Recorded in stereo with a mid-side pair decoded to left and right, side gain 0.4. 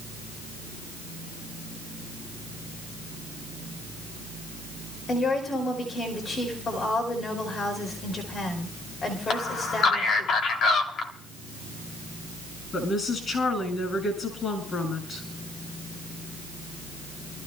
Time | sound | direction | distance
5.1 | a woman speaking | 45° left | 4.5 m
9.3 | a man speaking | 70° left | 3 m
12.7 | a woman speaking | 45° left | 7.5 m